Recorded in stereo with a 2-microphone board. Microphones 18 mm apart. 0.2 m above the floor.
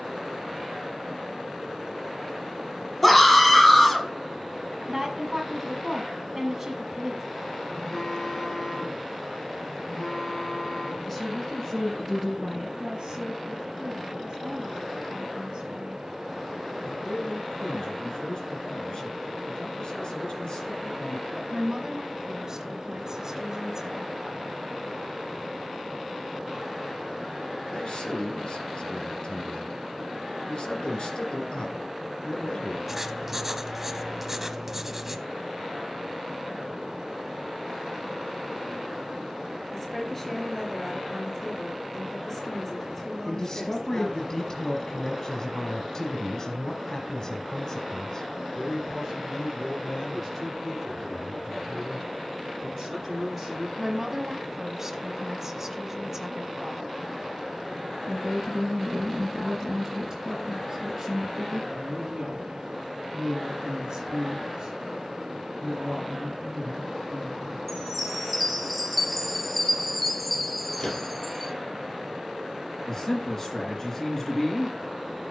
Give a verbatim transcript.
Guys, I'm talking to the phone. I'm the chief of police. So you can surely do the quiet. Yes, sir. My mother went first with my sisters and son. Silly, this is very tempting. You said them sticking out. You're ready. I spread the sherry leather out on the table and put the skins into two long strips. The discovery of the detailed connections of our activities and what happens in consequence. Very possibly the old man was too gifted for that property. In such a young city. My mother went first with my sisters and second father. I go to the hunting and follow down to its partner, searching the figure. New York, New York and experience. You are in the The simplest strategy seems to be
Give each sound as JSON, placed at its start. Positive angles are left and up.
{"t": 3.0, "sound": "a scream", "side_deg": 5, "distance_m": 1.8}
{"t": 4.9, "sound": "a woman speaking", "side_deg": -15, "distance_m": 1.5}
{"t": 7.8, "sound": "a phone buzzing", "side_deg": 30, "distance_m": 2.0}
{"t": 11.1, "sound": "a woman speaking", "side_deg": 10, "distance_m": 5.5}
{"t": 12.8, "sound": "a woman speaking", "side_deg": -50, "distance_m": 5.0}
{"t": 16.8, "sound": "a man speaking", "side_deg": 50, "distance_m": 3.5}
{"t": 21.5, "sound": "a woman speaking", "side_deg": -30, "distance_m": 1.4}
{"t": 27.7, "sound": "a man speaking", "side_deg": 60, "distance_m": 2.5}
{"t": 32.9, "sound": "writing", "side_deg": -20, "distance_m": 0.7}
{"t": 39.7, "sound": "a woman speaking", "side_deg": 20, "distance_m": 3.5}
{"t": 43.2, "sound": "a man speaking", "side_deg": 35, "distance_m": 1.2}
{"t": 48.5, "sound": "a man speaking", "side_deg": 10, "distance_m": 6.5}
{"t": 53.8, "sound": "a woman speaking", "side_deg": -25, "distance_m": 1.1}
{"t": 58.1, "sound": "a woman speaking", "side_deg": -25, "distance_m": 4.5}
{"t": 61.7, "sound": "a woman speaking", "side_deg": -50, "distance_m": 5.0}
{"t": 67.7, "sound": "a chime", "side_deg": 5, "distance_m": 1.1}
{"t": 70.8, "sound": "a microwave", "side_deg": 45, "distance_m": 3.5}
{"t": 72.9, "sound": "a man speaking", "side_deg": 25, "distance_m": 3.5}